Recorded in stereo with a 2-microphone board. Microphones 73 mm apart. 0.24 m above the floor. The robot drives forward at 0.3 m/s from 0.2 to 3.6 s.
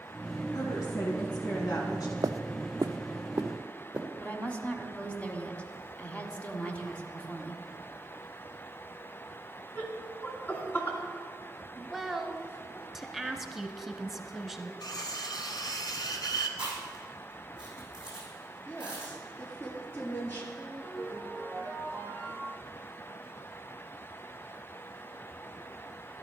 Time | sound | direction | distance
0.5 | a woman speaking | 60° left (ahead or behind) | 2 m
2.2 | footsteps | 60° right (ahead or behind) | 0.6 m
4.2 | a woman speaking | 20° left (ahead or behind) | 1.7 m
9.8 | laughter | 25° left (ahead or behind) | 2.5 m
11.8 | a woman speaking | centre (ahead or behind) | 1.1 m
14.8 | cutlery clinking | 65° left (ahead or behind) | 1.5 m
16.6 | chewing | 10° right (ahead or behind) | 5 m
18.7 | a woman speaking | 30° left (ahead or behind) | 4 m
20.6 | a ringtone | 50° right (ahead or behind) | 6 m